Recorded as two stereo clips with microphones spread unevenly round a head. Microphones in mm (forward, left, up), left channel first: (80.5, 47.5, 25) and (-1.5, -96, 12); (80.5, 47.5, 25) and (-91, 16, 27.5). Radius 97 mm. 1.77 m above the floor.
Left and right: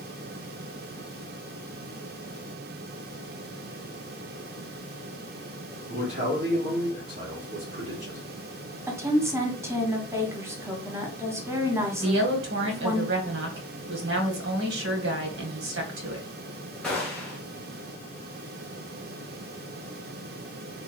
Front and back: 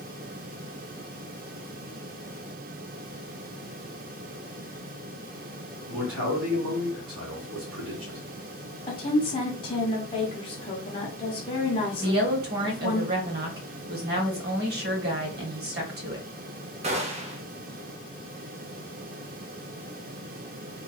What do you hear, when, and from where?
5.9 s a man speaking: 175° right, 1.8 m
8.9 s a woman speaking: 45° right, 0.8 m
12.0 s a woman speaking: 130° right, 1.1 m
16.8 s a gunshot: 145° left, 0.6 m